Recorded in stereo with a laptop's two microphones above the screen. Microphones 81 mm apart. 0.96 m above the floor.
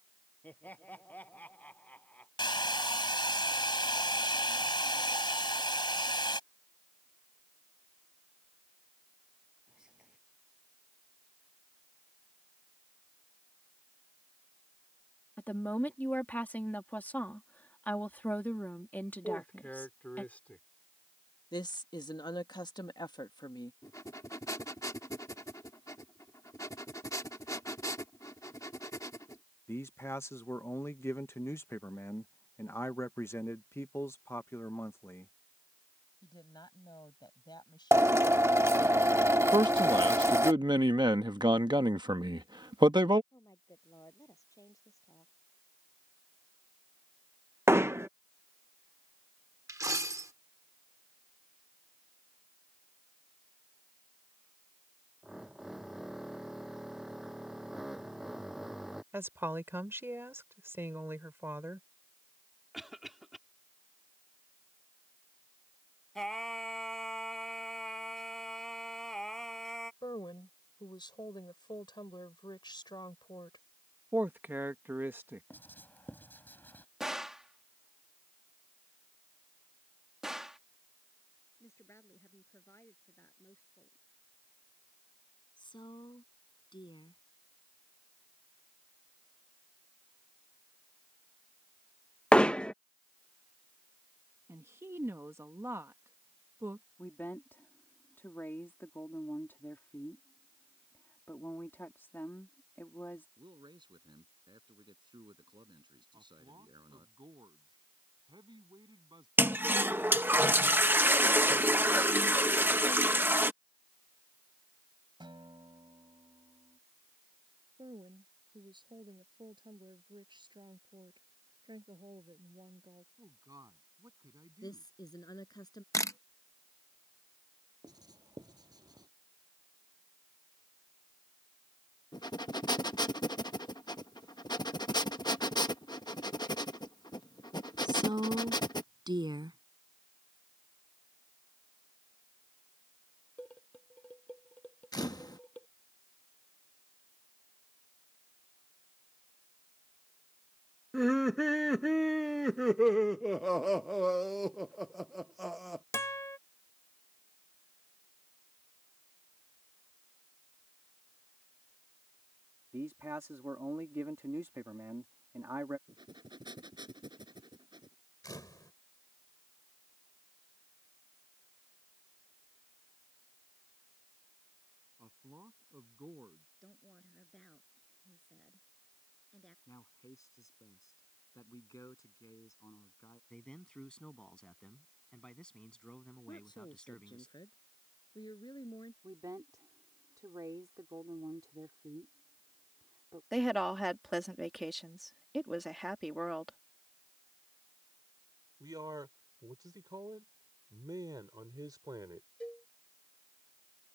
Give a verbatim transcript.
At the moment you are passing the poisson, I will throw the room into Fourth darkness. Characteristic. This is an unaccustomed effort for me. These passes were only given to newspapermen, and I represented People's Popular Monthly. He did not know that that machine... First and last, a good many men have gone gunning for me, but they've... Oh my good Lord, let us change this talk. Has Polly come, she asked, seeing only her father. Irwin, who was holding a full tumbler of rich, strong port. Fourth characteristic. Mister Bradley, having provided for that most fully. So dear. And he knows a lot. Book. We bent to raise the golden one to their feet, but when we touched them, it was... We'll race with him after we get through with the club entries, decided the aeronaut. Gourds. Heavy-weighted buzz... Irwin, who was holding a full tumbler of rich, strong port, drank the whole of it in one gulp. Oh, God, what could I do? This is an unaccustomed... So dear. These passes were only given to newspapermen, and I rep... A flock of gourds. Don't want her about, he said. And after... Now haste is best, that we go to gaze on our guide. They then threw snowballs at them, and by this means drove them away Not without so, disturbing us. For you're really more... We bent to raise the golden one to their feet. But they had all had pleasant vacations. It was a happy world. We are, what does he call it? Man on his planet.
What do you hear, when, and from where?
0.4 s laughter: 25° left (ahead or behind); by 2.3 s 20° left (ahead or behind)
2.4 s a hair dryer: 75° left (ahead or behind)
9.7 s whispering: 10° right (ahead or behind)
15.4 s a woman speaking: 25° left (ahead or behind)
19.2 s a man speaking: 15° left (ahead or behind)
21.5 s a woman speaking: 65° left (ahead or behind)
23.8 s breathing: 50° left (ahead or behind)
29.7 s a man speaking: 35° left (ahead or behind)
36.2 s a woman speaking: 65° left (ahead or behind)
37.9 s a drill: 40° right (ahead or behind)
39.5 s a man speaking: 75° right (ahead or behind)
43.3 s a woman speaking: 50° left (ahead or behind)
47.7 s hammering: 35° right (ahead or behind)
49.7 s a dropped coin: 45° right (ahead or behind)
55.2 s a drill: 5° right (ahead or behind)
59.1 s a woman speaking: 35° right (ahead or behind)
62.7 s a cough: 5° right (ahead or behind)
66.2 s singing: 5° left (ahead or behind)
70.0 s a woman speaking: 75° left (ahead or behind)
74.1 s a man speaking: 25° right (ahead or behind)
75.5 s writing: 25° left (ahead or behind)
77.0 s a gunshot: 5° right (ahead or behind)
81.6 s a woman speaking: 40° left (ahead or behind)
85.6 s a woman speaking: 90° left
92.3 s hammering: 10° left (ahead or behind)
94.5 s a woman speaking: 35° right (ahead or behind)
97.0 s a woman speaking: 30° left (ahead or behind)
103.4 s a man speaking: 85° right
106.1 s a man speaking: 80° right
109.4 s a toilet flushing: 25° right (ahead or behind)
115.2 s a guitar: 90° right
117.8 s a woman speaking: 80° right
123.2 s a man speaking: 50° right (ahead or behind)
124.6 s a woman speaking: 55° left (ahead or behind)
125.9 s a camera shutter: 45° left (ahead or behind)
127.8 s writing: 55° right (ahead or behind)
132.1 s breathing: 65° left (ahead or behind)
137.8 s a woman speaking: 70° right (ahead or behind)
143.4 s dishes clattering: 20° left (ahead or behind)
144.9 s a camera shutter: 55° left (ahead or behind)
150.9 s laughter: centre (ahead or behind)
155.9 s a guitar: 35° left (ahead or behind)
162.7 s a man speaking: 35° right (ahead or behind)
165.9 s breathing: 75° right (ahead or behind)
168.2 s a camera shutter: 55° left (ahead or behind)
175.0 s a man speaking: 25° right (ahead or behind)
176.6 s a woman speaking: 5° left (ahead or behind)
179.7 s a man speaking: 45° left (ahead or behind)
183.3 s a man speaking: 15° left (ahead or behind)
186.3 s a woman speaking: 65° left (ahead or behind)
189.0 s a woman speaking: 50° right (ahead or behind)
193.3 s a woman speaking: centre (ahead or behind)
198.6 s a man speaking: 60° right (ahead or behind)
202.4 s a cowbell: 10° left (ahead or behind)